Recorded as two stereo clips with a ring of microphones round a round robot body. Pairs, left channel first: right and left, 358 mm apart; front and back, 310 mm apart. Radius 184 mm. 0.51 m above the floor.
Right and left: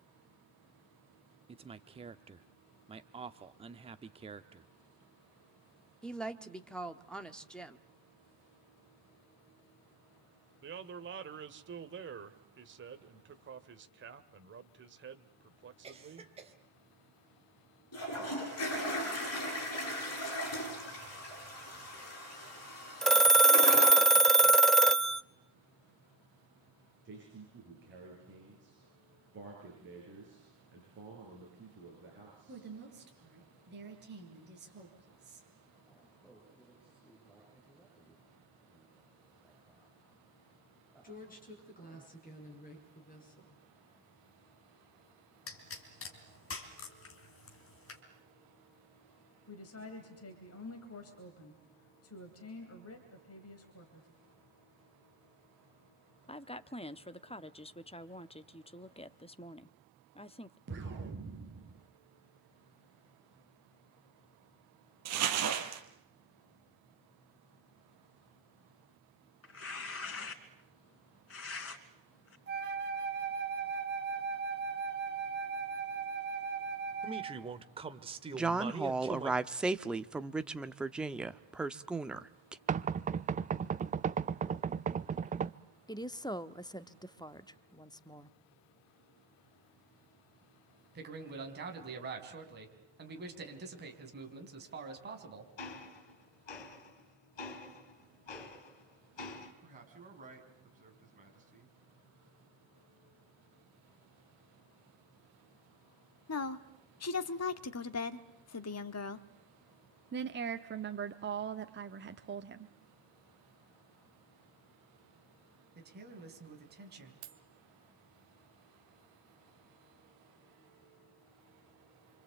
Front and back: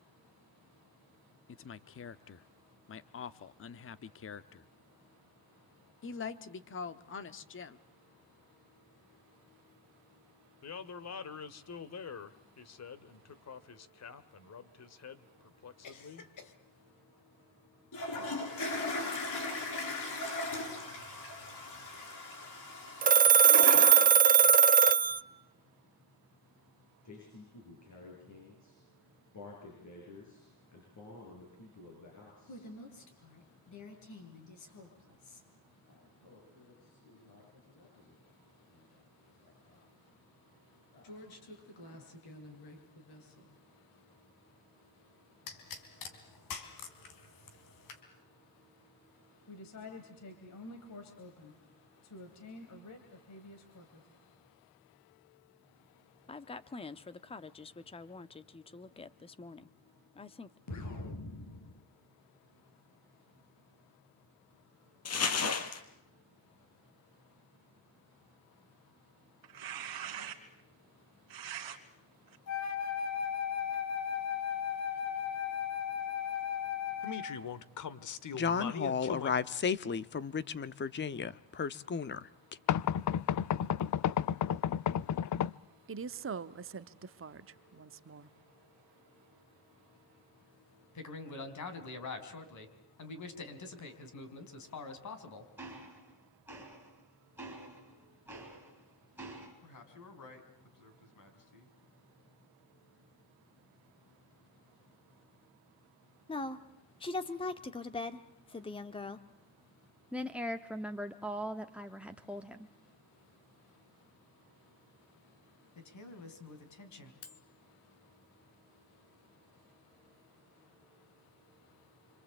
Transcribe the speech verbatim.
It's my character. My awful, unhappy character. He liked to be called Honest Jim. The other ladder is still there, he said, and took off his cap and rubbed his head perplexedly. Chase people who carry canes, bark at beggars, and fawn on the people of the house. For the most part, their attainment is hopeless. George took the glass again and raked the vessel. We decided to take the only course open, to obtain a writ of habeas corpus. I've got plans for the cottages which I wanted you to look at this morning. I think... Dimitri won't come to steal John money Hall arrived my... safely from Richmond, Virginia, per schooner. It is so, assented Defarge once more. Pickering will undoubtedly arrive shortly, and we wish to anticipate his movements as far as possible. Perhaps you are right, observed His Majesty. No, she doesn't like to go to bed, said the young girl. Then Eric remembered all that Ira had told him. The tailor listened with attention.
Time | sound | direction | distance
1.5 | a man speaking | 20° left | 0.8 m
6.0 | a woman speaking | 5° right | 1.4 m
10.6 | a man speaking | 30° left | 1.9 m
15.8 | a cough | 15° left | 3.5 m
17.9 | a toilet flushing | 40° right | 8 m
23.0 | a phone ringing | straight behind | 0.7 m
27.1 | a man speaking | 30° left | 8 m
32.5 | a woman speaking | 25° left | 8.5 m
35.9 | a man speaking | 5° left | 9.5 m
41.0 | a woman speaking | 20° right | 8 m
45.5 | a pop | 35° right | 3 m
49.5 | a woman speaking | 40° right | 3 m
56.3 | a woman speaking | 40° right | 0.8 m
60.7 | an explosion | 30° left | 3 m
65.0 | crumpling | 40° left | 2.5 m
69.4 | tearing paper | 145° right | 2 m
72.5 | a flute | 30° left | 3.5 m
77.0 | a man speaking | 15° left | 1.5 m
78.3 | a woman speaking | 5° left | 0.9 m
82.7 | knocking | 20° left | 0.6 m
85.9 | a woman speaking | 165° right | 0.9 m
91.0 | a man speaking | 25° left | 4.5 m
95.6 | ticking | 95° right | 3 m
99.6 | a man speaking | 20° left | 5.5 m
106.3 | a woman speaking | 70° right | 1.3 m
110.1 | a woman speaking | 95° left | 1.1 m
115.8 | a man speaking | 25° left | 4.5 m
117.2 | cutlery clinking | 45° left | 1.7 m